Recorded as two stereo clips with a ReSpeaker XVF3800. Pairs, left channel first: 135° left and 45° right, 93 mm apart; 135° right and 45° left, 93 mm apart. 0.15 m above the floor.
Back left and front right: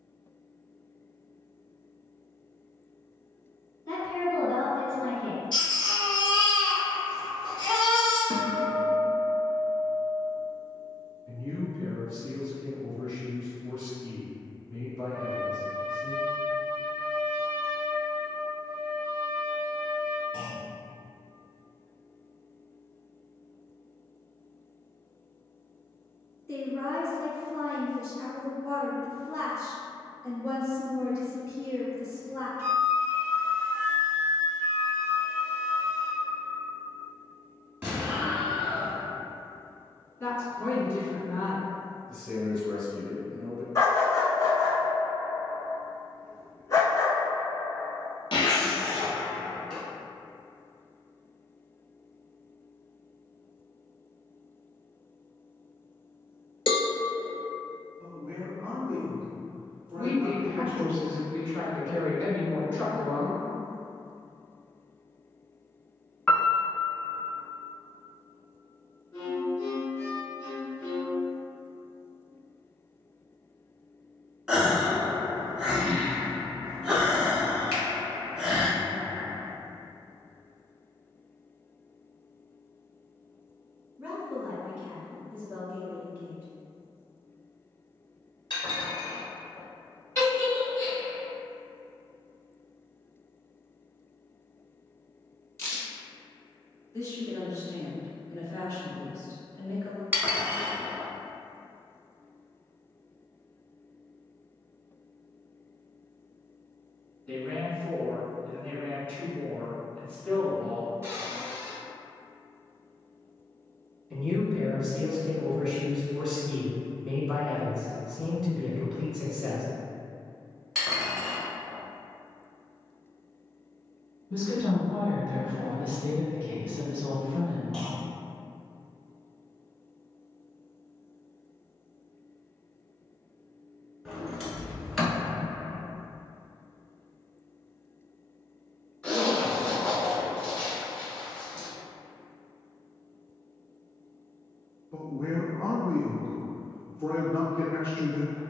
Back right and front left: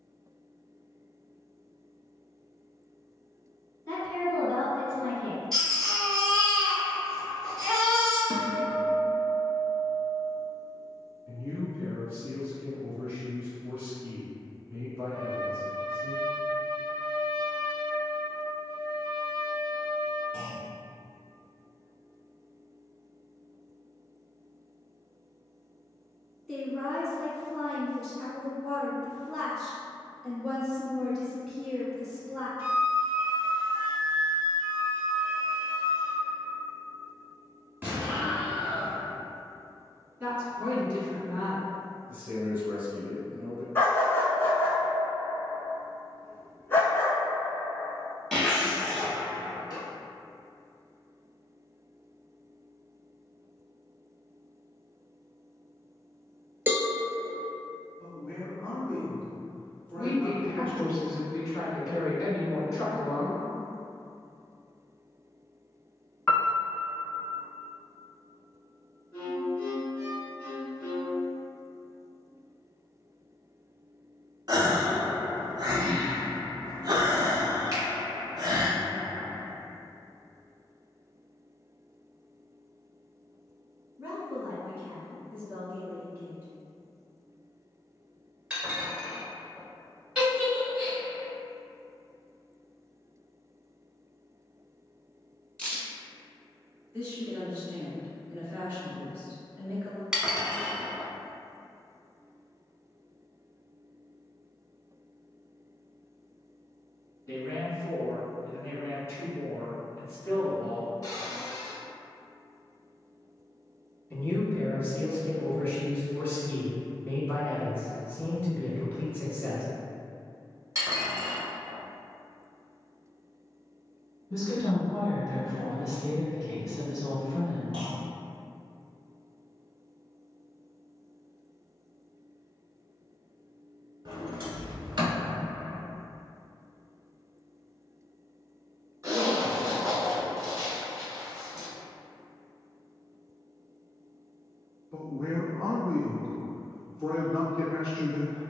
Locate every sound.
3.9 s a woman speaking: 175° left, 1.6 m
5.5 s a baby crying: 140° left, 1.5 m
8.3 s a guitar: 70° left, 0.6 m
11.3 s a man speaking: 100° left, 1.6 m
15.1 s a trumpet: 140° right, 0.8 m
20.3 s a clunk: 90° right, 1.1 m
26.5 s a woman speaking: 135° left, 1.3 m
32.6 s a flute: straight ahead, 1.0 m
37.8 s an explosion: 5° left, 1.3 m
40.2 s a woman speaking: 100° left, 1.7 m
42.1 s a man speaking: 70° left, 1.4 m
43.8 s a dog barking: 170° left, 0.7 m
48.3 s a zipper: 140° left, 1.2 m
49.7 s a gunshot: 140° right, 0.8 m
56.7 s a cowbell: 115° left, 0.5 m
58.0 s a man speaking: 90° right, 1.1 m
60.0 s a woman speaking: 170° right, 1.8 m
66.3 s a piano: 165° right, 0.7 m
69.1 s a violin: 155° left, 1.9 m
74.5 s a gasp: 35° left, 0.7 m
77.7 s a finger snap: 45° left, 1.5 m
84.0 s a woman speaking: 10° left, 1.1 m
88.5 s dishes clattering: 120° left, 1.5 m
90.2 s a giggle: 115° left, 1.9 m
95.6 s a crack: 155° left, 1.1 m
96.9 s a woman speaking: 100° left, 2.0 m
100.1 s dishes clattering: 25° right, 0.7 m
107.3 s a man speaking: 165° right, 1.5 m
111.0 s a cupboard door: 95° right, 0.9 m
114.1 s a man speaking: 135° right, 1.0 m
120.8 s dishes clattering: 45° left, 1.2 m
124.3 s a woman speaking: 170° right, 1.8 m
127.7 s a clunk: 50° left, 0.8 m
134.1 s a sliding door: 45° left, 1.1 m
139.0 s a zipper: 65° left, 1.2 m
144.9 s a man speaking: 130° left, 1.4 m